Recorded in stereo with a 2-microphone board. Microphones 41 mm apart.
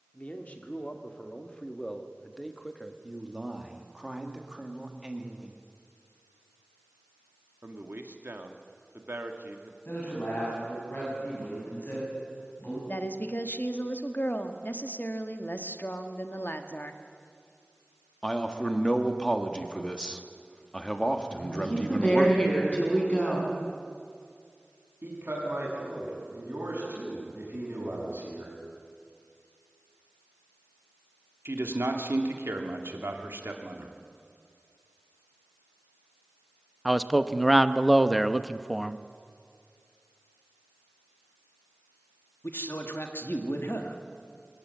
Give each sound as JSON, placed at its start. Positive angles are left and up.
{"t": 0.1, "sound": "a man speaking", "side_deg": 40, "distance_m": 2.5}
{"t": 3.0, "sound": "a man speaking", "side_deg": -20, "distance_m": 2.0}
{"t": 7.6, "sound": "a man speaking", "side_deg": -55, "distance_m": 2.0}
{"t": 9.8, "sound": "a man speaking", "side_deg": 55, "distance_m": 8.5}
{"t": 12.9, "sound": "a woman speaking", "side_deg": 50, "distance_m": 1.3}
{"t": 18.2, "sound": "a man speaking", "side_deg": 20, "distance_m": 1.7}
{"t": 21.3, "sound": "a woman speaking", "side_deg": 25, "distance_m": 7.0}
{"t": 25.0, "sound": "a man speaking", "side_deg": -55, "distance_m": 6.5}
{"t": 31.4, "sound": "a man speaking", "side_deg": -75, "distance_m": 2.5}
{"t": 36.9, "sound": "a man speaking", "side_deg": 5, "distance_m": 0.8}
{"t": 42.4, "sound": "a man speaking", "side_deg": 65, "distance_m": 2.0}